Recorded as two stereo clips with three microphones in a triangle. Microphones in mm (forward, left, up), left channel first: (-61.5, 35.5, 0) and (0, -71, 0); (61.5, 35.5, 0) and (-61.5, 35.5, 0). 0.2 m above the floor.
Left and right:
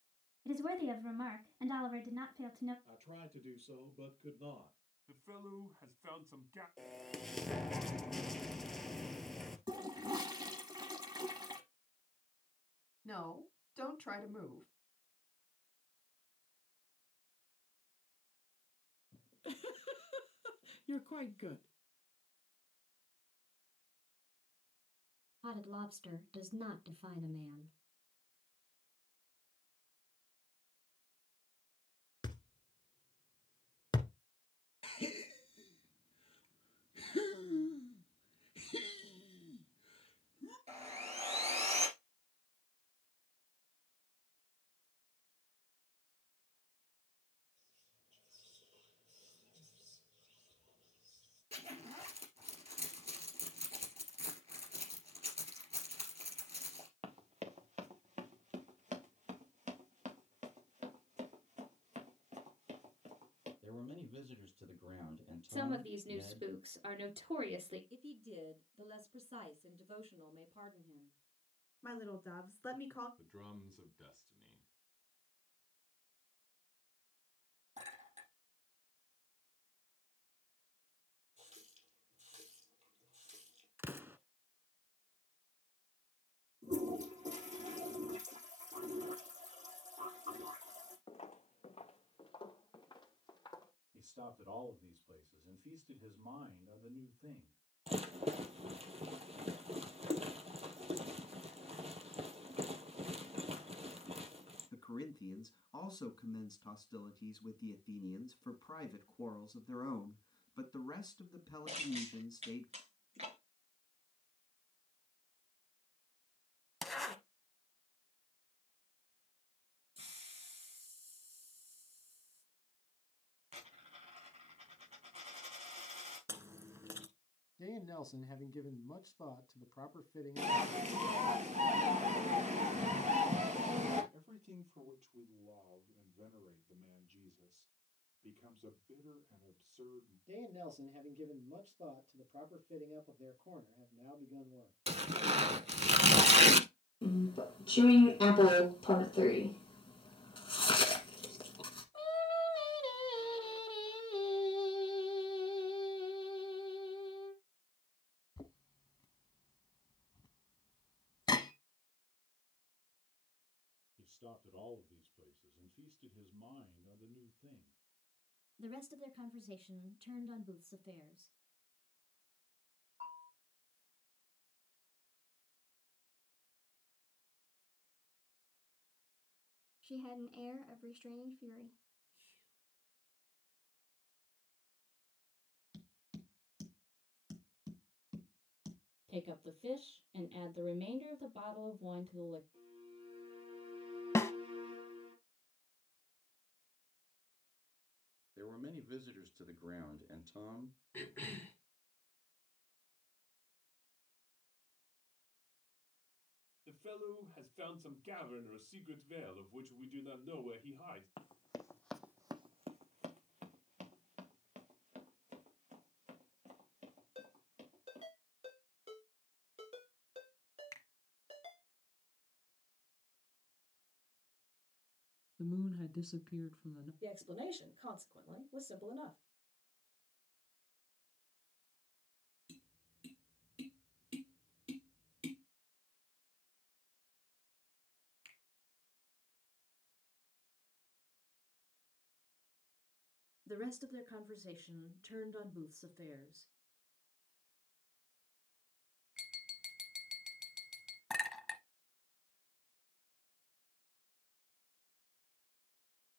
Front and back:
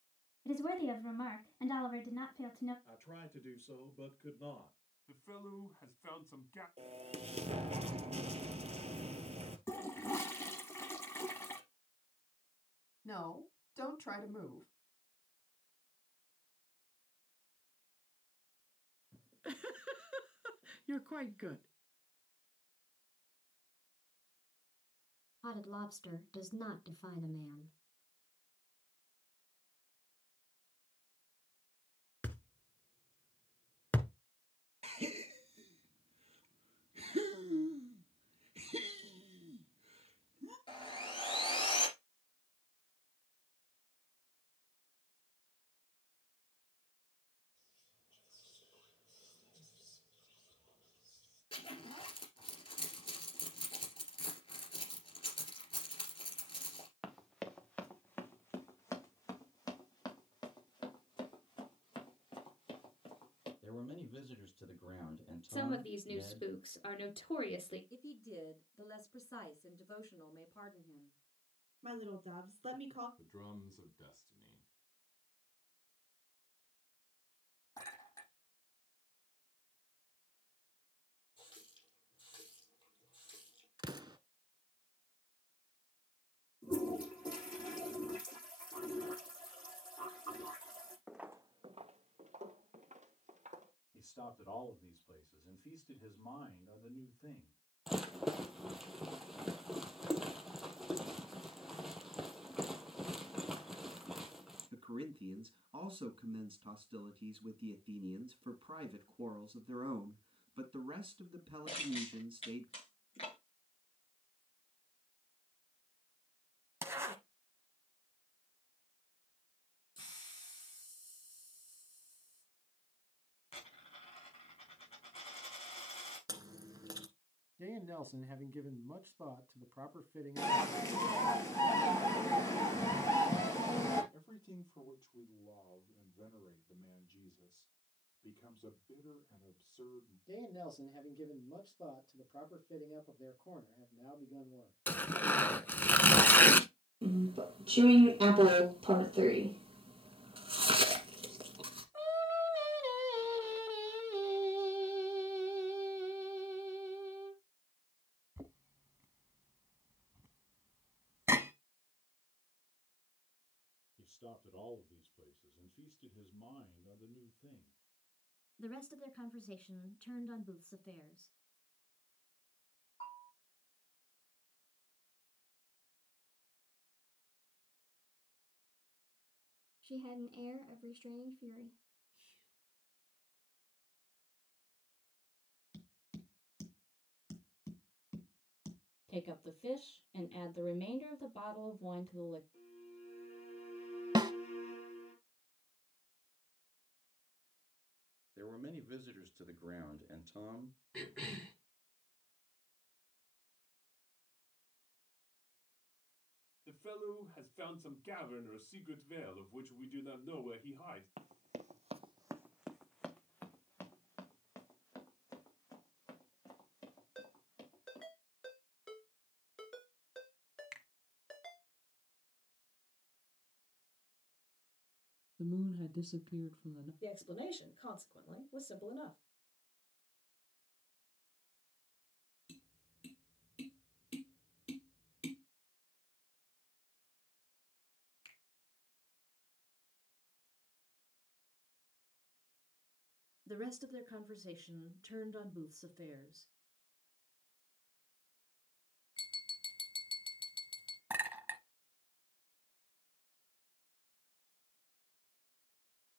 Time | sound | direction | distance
0.5 | a woman speaking | 35° right | 1.3 m
2.9 | a man speaking | 65° right | 3.5 m
5.1 | a man speaking | 35° right | 1.2 m
6.8 | an explosion | 155° right | 1.1 m
9.7 | a toilet flushing | 50° right | 1.2 m
13.1 | a woman speaking | 50° left | 1.6 m
19.1 | a giggle | 100° left | 0.8 m
25.4 | a woman speaking | 50° right | 2.5 m
32.2 | a thud | 75° left | 1.0 m
34.8 | a gasp | 155° left | 1.6 m
40.7 | sawing | 40° right | 2 m
47.6 | whispering | 50° right | 6 m
51.5 | a zipper | 40° right | 2.5 m
57.0 | running footsteps | 90° right | 1.6 m
63.6 | a man speaking | 35° right | 6 m
65.5 | a woman speaking | 35° right | 2.5 m
67.9 | a woman speaking | 55° right | 3 m
71.8 | a woman speaking | 170° right | 2.5 m
73.2 | a man speaking | 15° left | 1.5 m
77.8 | a clink | 60° right | 5.5 m
81.4 | a running tap | 45° right | 3.5 m
83.8 | an explosion | 130° right | 0.5 m
86.6 | a toilet flushing | 55° right | 7 m
91.1 | footsteps | 90° left | 0.5 m
93.9 | a man speaking | 60° right | 7 m
97.9 | a rattle | 90° right | 1.1 m
104.7 | a man speaking | 165° left | 2.5 m
111.7 | crushing | 35° right | 6.5 m
116.8 | a zipper | 150° right | 1.2 m
120.0 | a hiss | 45° right | 2.5 m
123.5 | a dropped coin | 35° right | 5 m
126.3 | chewing | 125° right | 0.9 m
127.6 | a man speaking | 125° left | 1.2 m
130.4 | a bird | 60° right | 2.5 m
134.1 | a man speaking | 50° right | 4.5 m
140.3 | a man speaking | 50° right | 4 m
144.9 | tearing paper | 70° right | 0.6 m
147.0 | chewing | 155° left | 1.4 m
151.9 | singing | 120° left | 1.9 m
158.4 | knocking | 125° left | 0.8 m
164.0 | a man speaking | 35° right | 5 m
168.6 | a woman speaking | 80° right | 2.0 m
173.0 | a bell | 35° right | 4 m
179.8 | a woman speaking | 140° right | 2.5 m
182.1 | whispering | 115° right | 1.7 m
185.7 | tapping | 45° right | 1.9 m
189.1 | a woman speaking | 30° right | 5 m
192.5 | a violin | 25° right | 3 m
194.2 | a snare drum | 170° left | 0.7 m
198.4 | a man speaking | 115° right | 2.5 m
200.9 | a cough | 80° left | 1.7 m
206.7 | a man speaking | 70° right | 4.5 m
211.2 | running footsteps | 160° left | 0.9 m
217.2 | a ringtone | 85° right | 2 m
220.7 | a finger snap | 100° left | 1.5 m
225.4 | a woman speaking | 145° right | 2.5 m
227.0 | a woman speaking | 35° right | 2.5 m
232.5 | tapping | 30° right | 2 m
238.2 | a finger snap | 35° right | 1.9 m
243.5 | a woman speaking | 120° right | 2.5 m
249.2 | tapping | 20° left | 1.3 m
251.1 | a clink | 160° right | 0.9 m